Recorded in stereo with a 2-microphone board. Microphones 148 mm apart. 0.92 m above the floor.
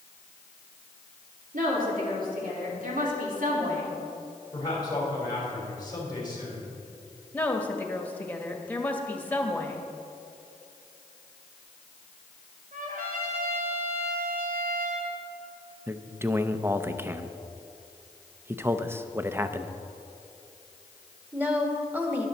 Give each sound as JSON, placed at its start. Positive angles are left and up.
{"t": 1.5, "sound": "a woman speaking", "side_deg": -70, "distance_m": 3.0}
{"t": 4.5, "sound": "a man speaking", "side_deg": 25, "distance_m": 4.5}
{"t": 7.3, "sound": "a woman speaking", "side_deg": 10, "distance_m": 1.3}
{"t": 12.7, "sound": "a trumpet", "side_deg": -70, "distance_m": 3.0}
{"t": 15.9, "sound": "a man speaking", "side_deg": -15, "distance_m": 0.6}
{"t": 21.3, "sound": "a woman speaking", "side_deg": -10, "distance_m": 1.8}